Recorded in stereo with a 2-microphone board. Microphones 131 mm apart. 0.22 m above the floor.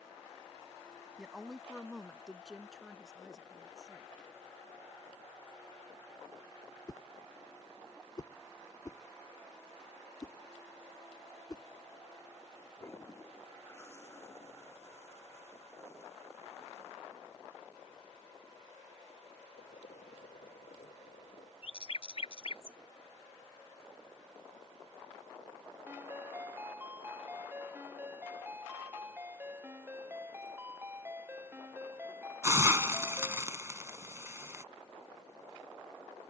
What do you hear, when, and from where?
1.2 s a woman speaking: 5° right (ahead or behind)
6.9 s a whoosh: 30° left (ahead or behind)
12.8 s a toilet flushing: 20° left (ahead or behind)
19.6 s boiling: 75° left (ahead or behind)
21.6 s a bird: 50° left (ahead or behind)
25.9 s a ringtone: 15° right (ahead or behind)
32.4 s a hiss: 20° right (ahead or behind)